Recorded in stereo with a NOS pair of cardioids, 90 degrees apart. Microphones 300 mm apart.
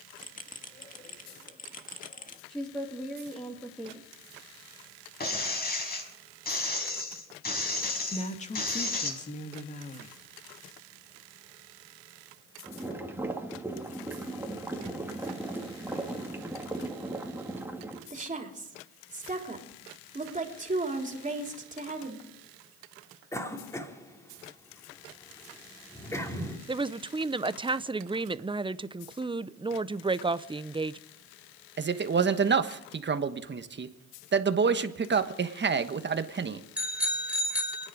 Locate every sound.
0.2 s a bell: 30° left, 1.6 m
2.5 s a woman speaking: straight ahead, 2.5 m
5.2 s breaking glass: 30° left, 5 m
8.1 s a woman speaking: 25° left, 2.5 m
12.7 s boiling: 5° right, 2 m
18.1 s a woman speaking: 25° right, 3.5 m
23.3 s a cough: 10° left, 3 m
26.7 s a woman speaking: 15° right, 0.7 m
31.8 s a man speaking: 35° right, 1.4 m
36.8 s a bicycle bell: 5° right, 4 m